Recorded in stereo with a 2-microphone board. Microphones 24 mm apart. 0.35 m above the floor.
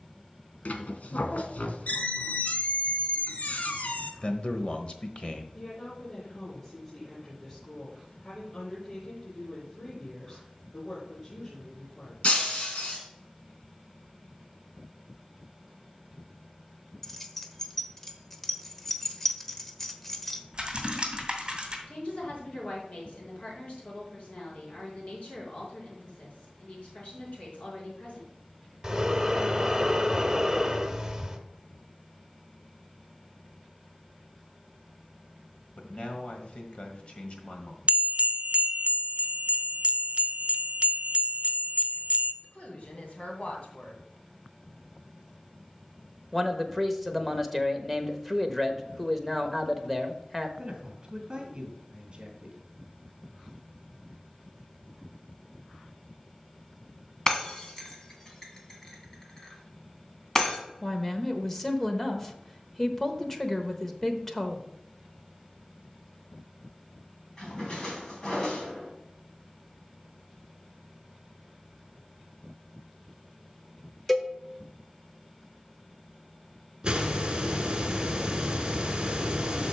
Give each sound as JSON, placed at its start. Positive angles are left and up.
{"t": 0.7, "sound": "a squeak", "side_deg": 85, "distance_m": 1.0}
{"t": 4.2, "sound": "a man speaking", "side_deg": 45, "distance_m": 1.1}
{"t": 5.5, "sound": "a woman speaking", "side_deg": 35, "distance_m": 4.0}
{"t": 12.2, "sound": "breaking glass", "side_deg": 60, "distance_m": 2.0}
{"t": 17.0, "sound": "keys jangling", "side_deg": 15, "distance_m": 0.8}
{"t": 20.5, "sound": "typing on a keyboard", "side_deg": -40, "distance_m": 2.5}
{"t": 21.9, "sound": "a woman speaking", "side_deg": 65, "distance_m": 4.5}
{"t": 28.8, "sound": "breathing", "side_deg": -20, "distance_m": 1.0}
{"t": 35.8, "sound": "a man speaking", "side_deg": 50, "distance_m": 1.6}
{"t": 37.9, "sound": "a bell", "side_deg": -55, "distance_m": 0.7}
{"t": 42.4, "sound": "a woman speaking", "side_deg": 60, "distance_m": 2.5}
{"t": 46.3, "sound": "a man speaking", "side_deg": 0, "distance_m": 0.9}
{"t": 50.6, "sound": "a man speaking", "side_deg": -35, "distance_m": 2.5}
{"t": 57.3, "sound": "breaking glass", "side_deg": 20, "distance_m": 1.6}
{"t": 60.8, "sound": "a woman speaking", "side_deg": 10, "distance_m": 0.9}
{"t": 67.4, "sound": "a splash", "side_deg": 30, "distance_m": 3.0}
{"t": 74.1, "sound": "a cowbell", "side_deg": 10, "distance_m": 1.1}
{"t": 76.8, "sound": "a hiss", "side_deg": -40, "distance_m": 1.5}